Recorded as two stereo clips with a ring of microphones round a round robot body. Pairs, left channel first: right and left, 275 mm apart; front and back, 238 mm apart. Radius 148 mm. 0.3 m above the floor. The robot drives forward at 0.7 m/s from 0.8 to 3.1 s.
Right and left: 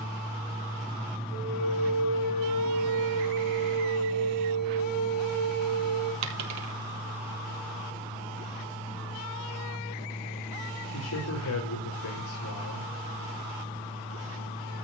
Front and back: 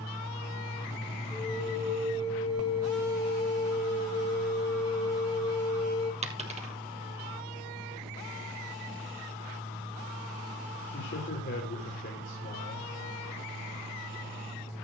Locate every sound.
1.3 s a flute: 60° left, 6.5 m; by 6.1 s 70° left, 6 m
6.2 s a dropped coin: 120° left, 2.5 m
10.9 s a man speaking: 55° right, 6 m